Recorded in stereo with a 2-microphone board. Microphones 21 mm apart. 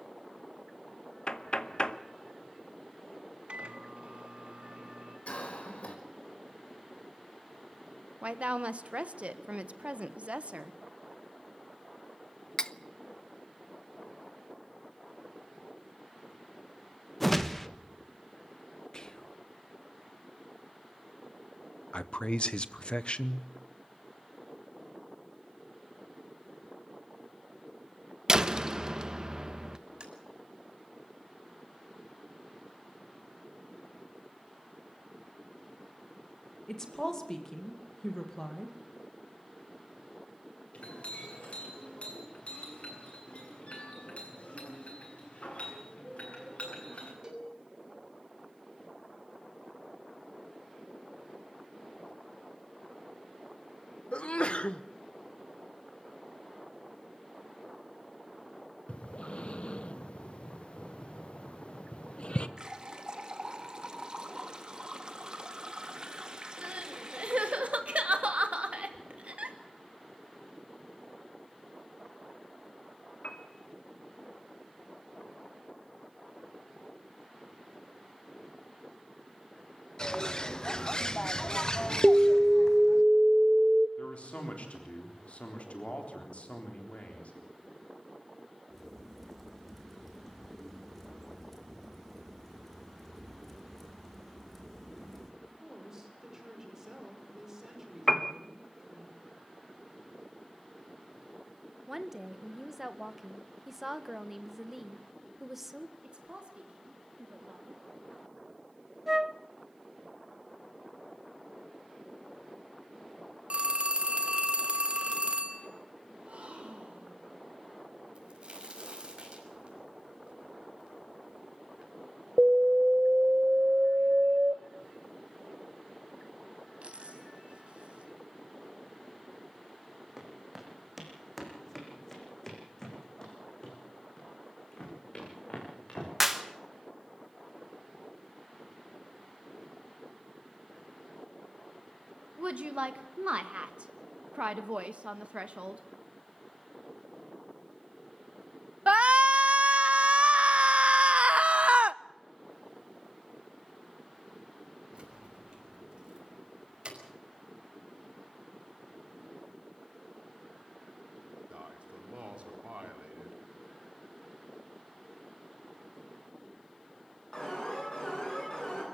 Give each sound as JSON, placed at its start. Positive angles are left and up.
{"t": 1.3, "sound": "knocking", "side_deg": 45, "distance_m": 1.0}
{"t": 3.5, "sound": "a microwave", "side_deg": -65, "distance_m": 1.9}
{"t": 5.3, "sound": "a cough", "side_deg": 75, "distance_m": 5.5}
{"t": 8.2, "sound": "a woman speaking", "side_deg": -85, "distance_m": 1.3}
{"t": 12.6, "sound": "cutlery clinking", "side_deg": 30, "distance_m": 0.6}
{"t": 17.2, "sound": "a whoosh", "side_deg": 10, "distance_m": 1.4}
{"t": 18.9, "sound": "whispering", "side_deg": 35, "distance_m": 1.1}
{"t": 21.9, "sound": "a man speaking", "side_deg": 55, "distance_m": 0.9}
{"t": 28.3, "sound": "a door slam", "side_deg": -35, "distance_m": 0.9}
{"t": 30.0, "sound": "tapping", "side_deg": -45, "distance_m": 6.0}
{"t": 36.7, "sound": "a woman speaking", "side_deg": 25, "distance_m": 2.0}
{"t": 40.7, "sound": "a clink", "side_deg": 70, "distance_m": 8.5}
{"t": 47.2, "sound": "a cowbell", "side_deg": -35, "distance_m": 6.5}
{"t": 54.1, "sound": "a sneeze", "side_deg": 60, "distance_m": 1.1}
{"t": 58.9, "sound": "breathing", "side_deg": 60, "distance_m": 1.0}
{"t": 62.6, "sound": "a running tap", "side_deg": -40, "distance_m": 1.8}
{"t": 66.6, "sound": "crying", "side_deg": -80, "distance_m": 2.5}
{"t": 73.2, "sound": "a piano", "side_deg": 70, "distance_m": 3.0}
{"t": 80.0, "sound": "a bird", "side_deg": 35, "distance_m": 0.8}
{"t": 82.0, "sound": "an alarm", "side_deg": -35, "distance_m": 1.0}
{"t": 84.0, "sound": "a man speaking", "side_deg": 85, "distance_m": 3.5}
{"t": 88.7, "sound": "a crack", "side_deg": 5, "distance_m": 5.0}
{"t": 95.4, "sound": "a woman speaking", "side_deg": -25, "distance_m": 5.5}
{"t": 98.1, "sound": "a piano", "side_deg": 20, "distance_m": 1.4}
{"t": 101.9, "sound": "a woman speaking", "side_deg": -10, "distance_m": 1.8}
{"t": 106.0, "sound": "a woman speaking", "side_deg": -55, "distance_m": 3.5}
{"t": 109.1, "sound": "a flute", "side_deg": -20, "distance_m": 0.5}
{"t": 113.5, "sound": "a phone ringing", "side_deg": -55, "distance_m": 3.0}
{"t": 116.1, "sound": "a gasp", "side_deg": -75, "distance_m": 7.0}
{"t": 118.2, "sound": "a crack", "side_deg": -55, "distance_m": 5.5}
{"t": 122.4, "sound": "an alarm", "side_deg": -60, "distance_m": 0.7}
{"t": 126.8, "sound": "a dropped coin", "side_deg": -70, "distance_m": 4.5}
{"t": 130.2, "sound": "footsteps", "side_deg": -15, "distance_m": 5.0}
{"t": 136.2, "sound": "a clap", "side_deg": -15, "distance_m": 1.7}
{"t": 142.4, "sound": "a woman speaking", "side_deg": -75, "distance_m": 1.4}
{"t": 148.9, "sound": "a shout", "side_deg": -75, "distance_m": 0.6}
{"t": 154.9, "sound": "keys jangling", "side_deg": -55, "distance_m": 6.0}
{"t": 161.5, "sound": "a man speaking", "side_deg": -80, "distance_m": 3.5}
{"t": 167.3, "sound": "an alarm", "side_deg": 30, "distance_m": 9.5}